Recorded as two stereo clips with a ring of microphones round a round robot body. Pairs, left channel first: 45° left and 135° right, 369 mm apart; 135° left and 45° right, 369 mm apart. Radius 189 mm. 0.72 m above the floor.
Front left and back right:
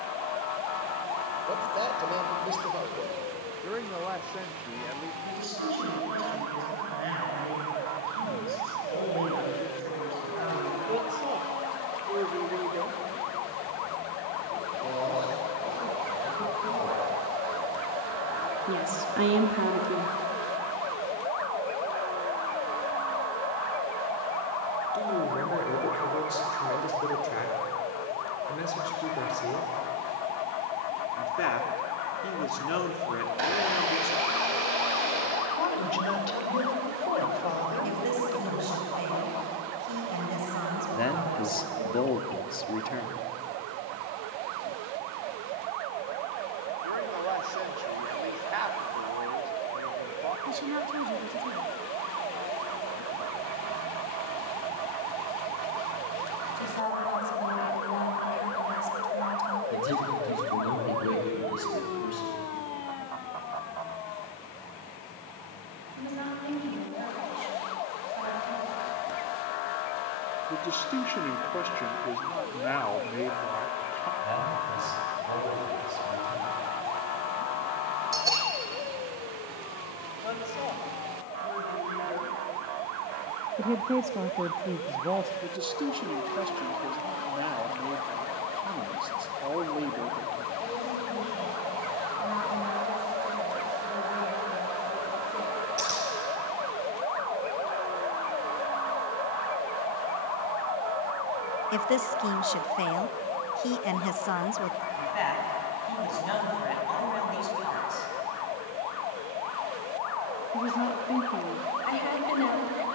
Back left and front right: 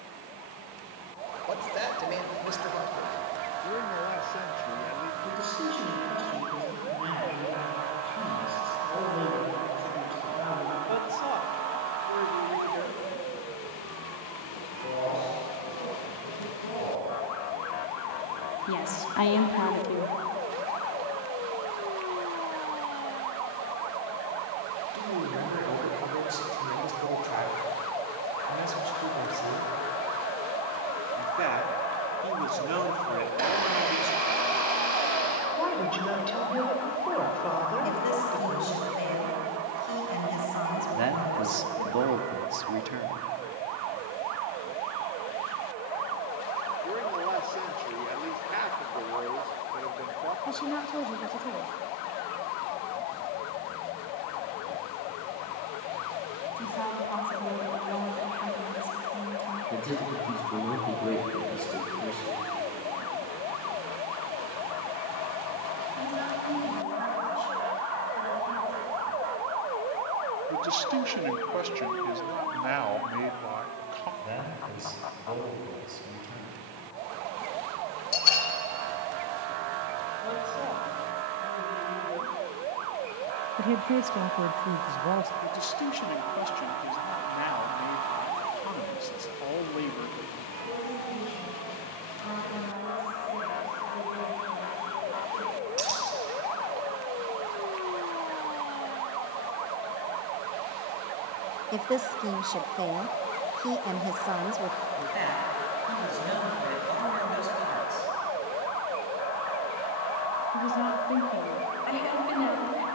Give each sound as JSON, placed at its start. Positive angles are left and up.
{"t": 1.5, "sound": "a man speaking", "azimuth_deg": -60, "distance_m": 3.0}
{"t": 3.6, "sound": "a man speaking", "azimuth_deg": 145, "distance_m": 0.8}
{"t": 5.2, "sound": "a man speaking", "azimuth_deg": -120, "distance_m": 8.5}
{"t": 10.9, "sound": "a woman speaking", "azimuth_deg": -65, "distance_m": 1.9}
{"t": 14.5, "sound": "a man speaking", "azimuth_deg": 125, "distance_m": 8.5}
{"t": 18.7, "sound": "a woman speaking", "azimuth_deg": 170, "distance_m": 1.6}
{"t": 24.9, "sound": "a man speaking", "azimuth_deg": -15, "distance_m": 2.5}
{"t": 31.2, "sound": "a man speaking", "azimuth_deg": -5, "distance_m": 1.8}
{"t": 33.3, "sound": "a blender", "azimuth_deg": -115, "distance_m": 6.0}
{"t": 35.5, "sound": "a woman speaking", "azimuth_deg": 50, "distance_m": 3.5}
{"t": 37.8, "sound": "a woman speaking", "azimuth_deg": 175, "distance_m": 4.0}
{"t": 40.9, "sound": "a man speaking", "azimuth_deg": -20, "distance_m": 1.5}
{"t": 46.8, "sound": "a man speaking", "azimuth_deg": -110, "distance_m": 1.7}
{"t": 50.5, "sound": "a woman speaking", "azimuth_deg": -140, "distance_m": 1.3}
{"t": 56.6, "sound": "a woman speaking", "azimuth_deg": 50, "distance_m": 4.0}
{"t": 59.7, "sound": "a man speaking", "azimuth_deg": 50, "distance_m": 9.5}
{"t": 66.0, "sound": "a woman speaking", "azimuth_deg": -100, "distance_m": 6.0}
{"t": 70.5, "sound": "a man speaking", "azimuth_deg": -40, "distance_m": 1.3}
{"t": 74.2, "sound": "a man speaking", "azimuth_deg": -115, "distance_m": 4.0}
{"t": 78.1, "sound": "a bell", "azimuth_deg": 145, "distance_m": 2.5}
{"t": 80.2, "sound": "a woman speaking", "azimuth_deg": 35, "distance_m": 4.5}
{"t": 83.6, "sound": "a woman speaking", "azimuth_deg": -55, "distance_m": 0.7}
{"t": 85.4, "sound": "a man speaking", "azimuth_deg": 150, "distance_m": 1.4}
{"t": 90.6, "sound": "a woman speaking", "azimuth_deg": 135, "distance_m": 9.5}
{"t": 95.8, "sound": "scissors", "azimuth_deg": -70, "distance_m": 6.0}
{"t": 101.7, "sound": "a woman speaking", "azimuth_deg": 30, "distance_m": 0.7}
{"t": 105.0, "sound": "a man speaking", "azimuth_deg": 20, "distance_m": 4.5}
{"t": 110.5, "sound": "a woman speaking", "azimuth_deg": 120, "distance_m": 1.6}
{"t": 111.8, "sound": "a woman speaking", "azimuth_deg": 85, "distance_m": 3.5}